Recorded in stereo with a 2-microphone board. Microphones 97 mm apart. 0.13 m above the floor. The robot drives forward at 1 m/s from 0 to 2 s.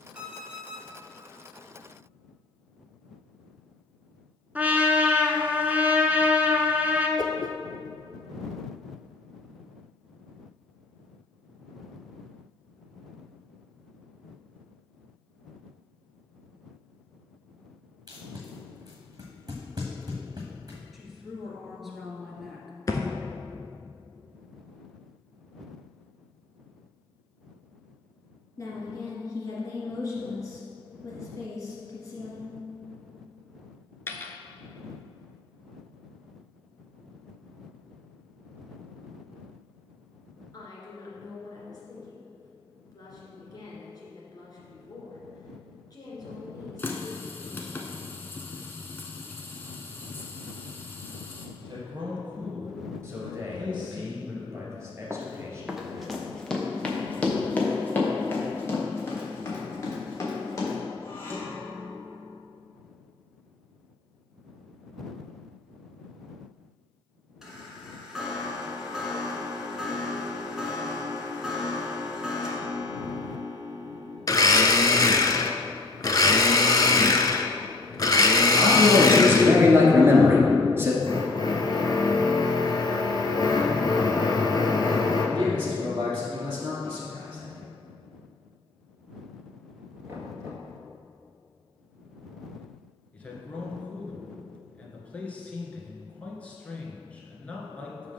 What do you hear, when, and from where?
0.1 s an alarm clock: 10° right (ahead or behind), 1.3 m; by 0.8 s 5° right (ahead or behind), 1.9 m
4.5 s a trumpet: 15° right (ahead or behind), 0.7 m
7.2 s a whoosh: 45° left (ahead or behind), 0.6 m
18.1 s tape being pulled: 40° right (ahead or behind), 1.9 m
20.9 s a woman speaking: centre (ahead or behind), 1.8 m
22.9 s a thud: 35° left (ahead or behind), 0.8 m
28.6 s a woman speaking: 35° left (ahead or behind), 2 m
34.1 s a dropped coin: 25° left (ahead or behind), 0.7 m
40.5 s a woman speaking: 40° left (ahead or behind), 2 m
46.8 s a running tap: 20° left (ahead or behind), 0.8 m
51.6 s a man speaking: 50° right (ahead or behind), 1.9 m
53.0 s a man speaking: 25° right (ahead or behind), 2.5 m
55.1 s running footsteps: 20° right (ahead or behind), 1.0 m; by 60.8 s 30° left (ahead or behind), 3.5 m
61.0 s dishes clattering: 25° left (ahead or behind), 2.5 m
67.4 s a chime: 5° right (ahead or behind), 1.6 m
74.3 s a blender: 40° left (ahead or behind), 0.5 m
78.6 s a man speaking: 25° right (ahead or behind), 1.7 m
81.0 s a drill: 45° left (ahead or behind), 1.1 m
85.3 s a man speaking: 45° right (ahead or behind), 1.6 m
90.1 s knocking: 30° right (ahead or behind), 1.8 m
93.1 s a man speaking: 15° left (ahead or behind), 1.6 m